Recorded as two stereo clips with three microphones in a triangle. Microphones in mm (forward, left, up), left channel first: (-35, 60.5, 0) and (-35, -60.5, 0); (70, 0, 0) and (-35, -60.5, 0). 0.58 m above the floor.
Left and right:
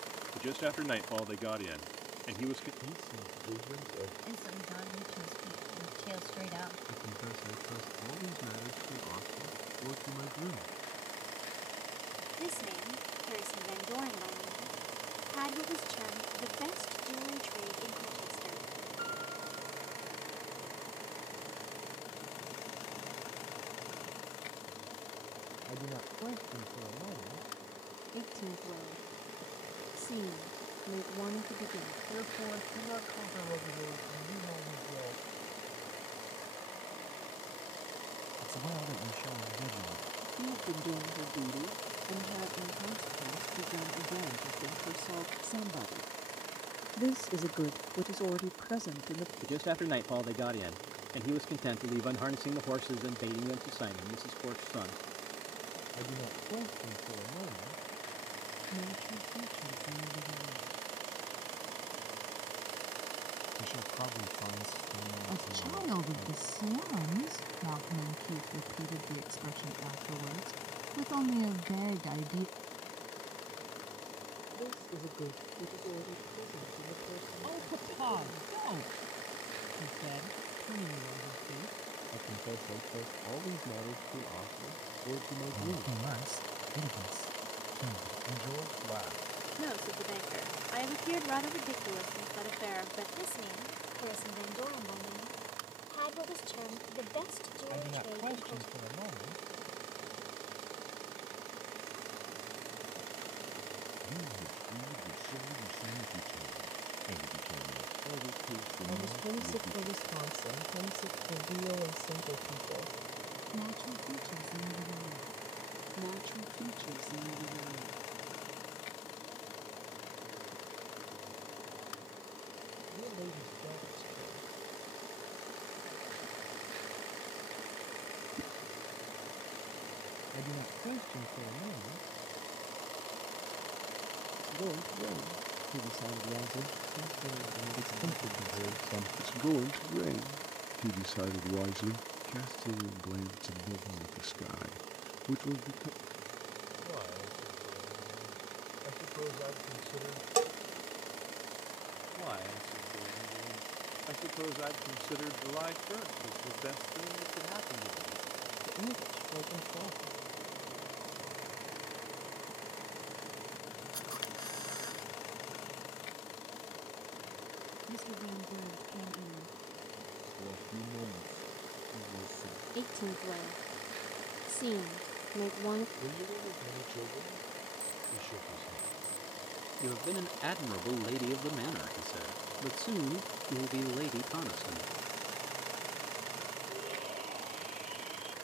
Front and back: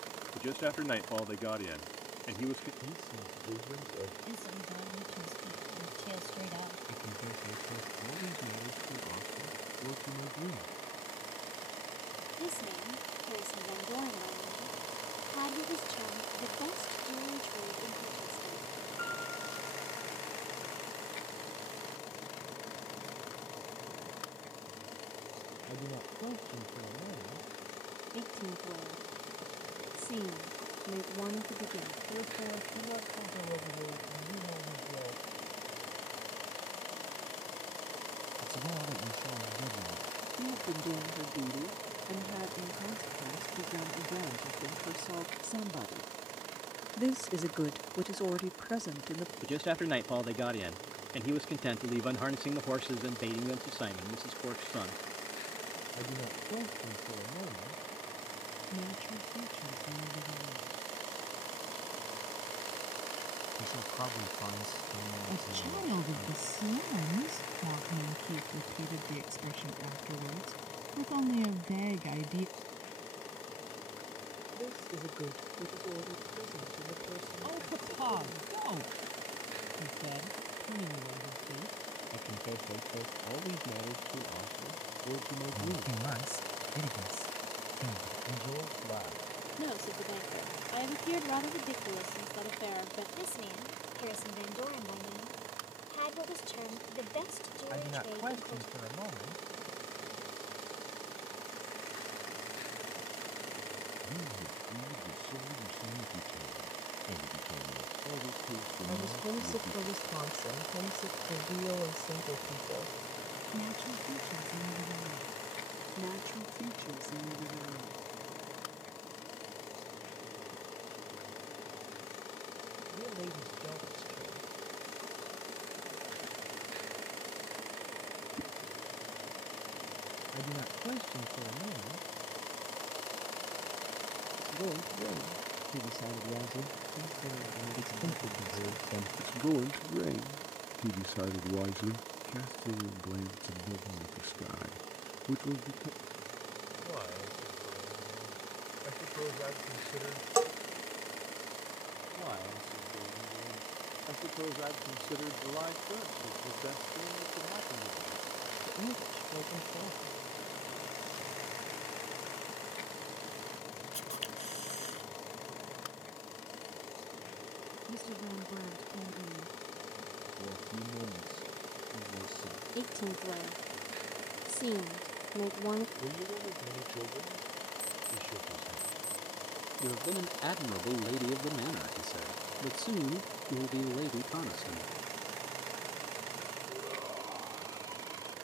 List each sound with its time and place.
0.3 s a man speaking: 5° right
2.8 s a man speaking: 115° right
4.2 s a woman speaking: 170° right
6.9 s a man speaking: 40° left
12.4 s a woman speaking: 5° left
19.0 s a piano: 45° right
25.7 s a man speaking: 25° left
28.1 s a woman speaking: 80° left
32.1 s a man speaking: 30° left
38.4 s a man speaking: 160° left
40.4 s a woman speaking: 120° right
47.0 s a woman speaking: 120° left
49.4 s a man speaking: 75° right
55.9 s a man speaking: 60° left
58.7 s a woman speaking: 50° left
63.6 s a man speaking: 85° left
65.3 s a woman speaking: 145° right
74.5 s a woman speaking: 120° left
77.4 s a woman speaking: 120° right
82.1 s a man speaking: 30° left
85.5 s a man speaking: 40° right
88.3 s a man speaking: 5° right
89.6 s a woman speaking: 15° left
93.2 s a woman speaking: 50° left
97.7 s a man speaking: 85° right
104.0 s a man speaking: 110° right
108.9 s a woman speaking: 70° right
113.5 s a woman speaking: 145° right
116.0 s a woman speaking: 100° right
122.9 s a woman speaking: 55° right
128.4 s a whoosh: 85° right
130.3 s a man speaking: 75° left
134.4 s a man speaking: 30° right
137.8 s a man speaking: 10° left
139.2 s a man speaking: 170° left
146.8 s a man speaking: 55° right
150.4 s a bell: 85° right
152.2 s a man speaking: straight behind
158.7 s a woman speaking: 45° left
163.9 s a camera shutter: 35° left
167.9 s a woman speaking: 85° left
170.4 s a man speaking: 20° right
172.8 s a woman speaking: 65° left
176.0 s a man speaking: 75° right
177.8 s an alarm: 30° right
179.8 s a man speaking: 15° left
186.7 s a shout: 85° right